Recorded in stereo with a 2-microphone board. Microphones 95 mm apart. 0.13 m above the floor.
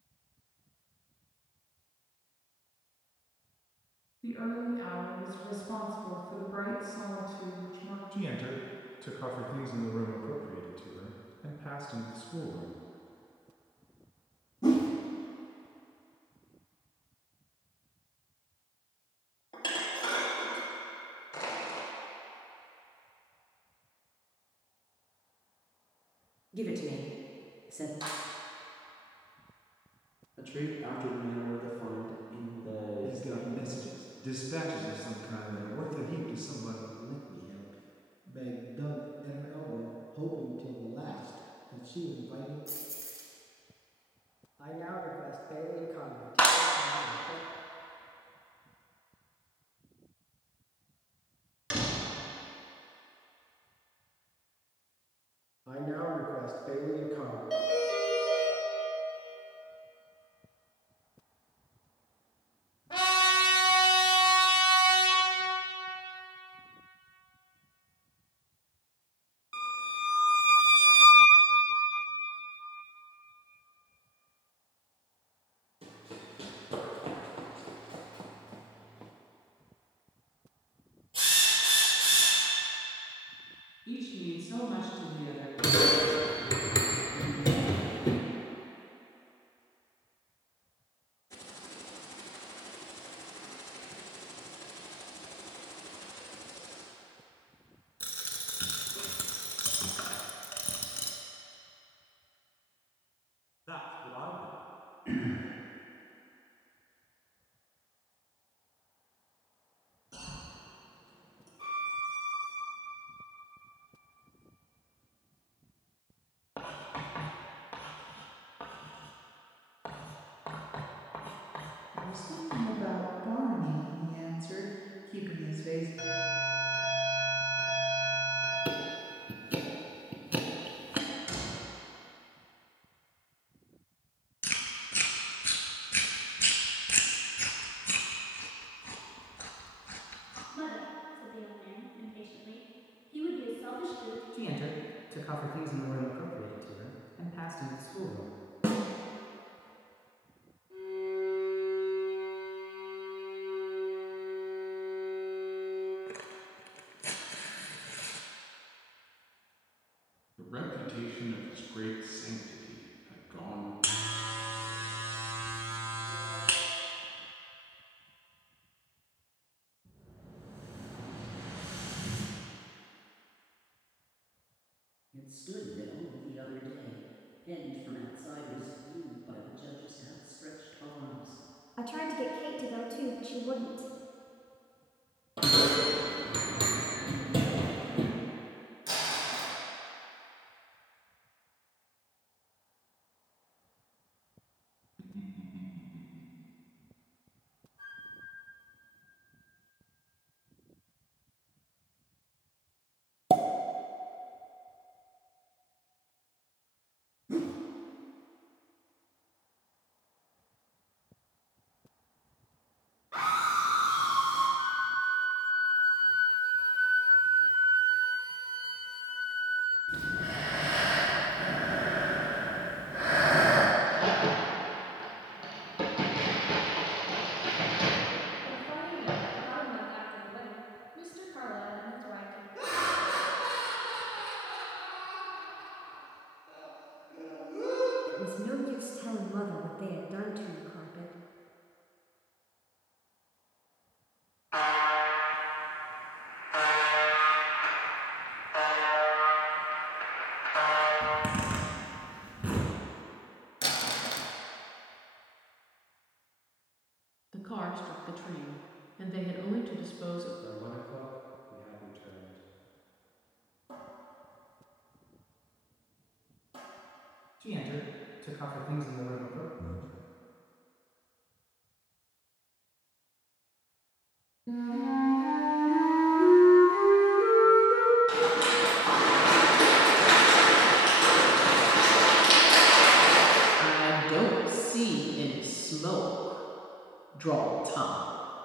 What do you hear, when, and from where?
4.2 s a woman speaking: 40° left (ahead or behind), 1.7 m
8.1 s a man speaking: 5° left (ahead or behind), 1.1 m
14.6 s a whoosh: 45° left (ahead or behind), 1.2 m
19.5 s dishes clattering: 50° left (ahead or behind), 1.5 m
21.3 s crushing: 30° left (ahead or behind), 1.3 m
26.5 s a woman speaking: 5° right (ahead or behind), 1.7 m
28.0 s a clap: 50° right (ahead or behind), 1.9 m
30.4 s a man speaking: 25° right (ahead or behind), 2 m
33.0 s a man speaking: 10° right (ahead or behind), 1.4 m
37.0 s a man speaking: 30° right (ahead or behind), 1.4 m
42.7 s keys jangling: 35° right (ahead or behind), 1.0 m
44.6 s a man speaking: 15° right (ahead or behind), 1.4 m
46.4 s a clap: 15° left (ahead or behind), 0.9 m
51.7 s a door slam: 10° right (ahead or behind), 1.4 m
55.7 s a man speaking: 10° right (ahead or behind), 1.5 m
57.5 s a doorbell: centre (ahead or behind), 2.5 m
62.9 s a trumpet: 55° left (ahead or behind), 1.3 m
69.5 s a violin: 50° left (ahead or behind), 0.7 m
75.8 s running footsteps: 80° right, 2.5 m; by 79.1 s 5° right (ahead or behind), 1.0 m
81.1 s a drill: 65° right (ahead or behind), 2.5 m
83.9 s a woman speaking: 35° left (ahead or behind), 1.9 m
85.6 s a bell: 40° left (ahead or behind), 0.9 m
91.3 s typing on a keyboard: 35° left (ahead or behind), 1.4 m
98.0 s a dropped coin: 25° left (ahead or behind), 0.6 m
103.7 s a man speaking: 30° left (ahead or behind), 1.3 m
105.0 s throat clearing: 25° right (ahead or behind), 2.5 m
110.1 s a cough: 40° right (ahead or behind), 2 m
111.6 s a violin: 55° right (ahead or behind), 2.5 m
116.6 s writing: 20° left (ahead or behind), 1.0 m
121.9 s a woman speaking: 25° right (ahead or behind), 2.0 m
126.0 s an alarm: 30° right (ahead or behind), 2.5 m
128.7 s ticking: 20° right (ahead or behind), 0.6 m
131.3 s a door slam: 25° right (ahead or behind), 1.2 m
134.4 s chewing: 25° left (ahead or behind), 0.6 m
140.5 s a woman speaking: 5° left (ahead or behind), 2.5 m
144.3 s a man speaking: 25° left (ahead or behind), 1.2 m
148.6 s a snare drum: 25° right (ahead or behind), 0.8 m
150.7 s a violin: 60° right (ahead or behind), 1.2 m
156.1 s tearing paper: 25° left (ahead or behind), 0.6 m
160.4 s a man speaking: 15° right (ahead or behind), 1.5 m
163.8 s a buzzer: 25° right (ahead or behind), 0.5 m
169.8 s an explosion: 30° right (ahead or behind), 1.4 m
175.1 s a woman speaking: 15° right (ahead or behind), 1.7 m
181.8 s a woman speaking: 10° left (ahead or behind), 1.1 m
185.4 s a bell: 60° right (ahead or behind), 1.1 m
188.9 s crumpling: 45° right (ahead or behind), 2.5 m
195.0 s laughter: 30° right (ahead or behind), 1.5 m
197.8 s a flute: 55° right (ahead or behind), 2.5 m
203.3 s a pop: 85° right, 0.6 m
207.3 s a whoosh: 30° right (ahead or behind), 0.9 m
213.1 s a scream: 30° right (ahead or behind), 2.5 m
214.6 s a flute: 55° right (ahead or behind), 1.0 m
219.9 s breathing: 25° right (ahead or behind), 2.0 m
223.8 s a crack: 60° right (ahead or behind), 1.9 m
228.4 s a woman speaking: 50° right (ahead or behind), 2 m
232.6 s laughter: 5° right (ahead or behind), 1.9 m
238.1 s a woman speaking: 20° right (ahead or behind), 1.1 m
244.5 s a buzzer: 25° left (ahead or behind), 1.2 m
251.0 s a zipper: 15° right (ahead or behind), 1.0 m
253.6 s crumpling: 55° left (ahead or behind), 0.6 m
257.3 s a woman speaking: 10° left (ahead or behind), 1.3 m
260.4 s a man speaking: 30° right (ahead or behind), 1.8 m
263.7 s a cupboard door: 75° right (ahead or behind), 2.5 m
267.4 s a man speaking: 20° left (ahead or behind), 1.5 m
269.6 s breathing: 75° left (ahead or behind), 0.9 m
274.5 s a flute: 10° left (ahead or behind), 2 m
278.1 s a rattle: 50° right (ahead or behind), 2.5 m
283.6 s a woman speaking: 15° left (ahead or behind), 1.1 m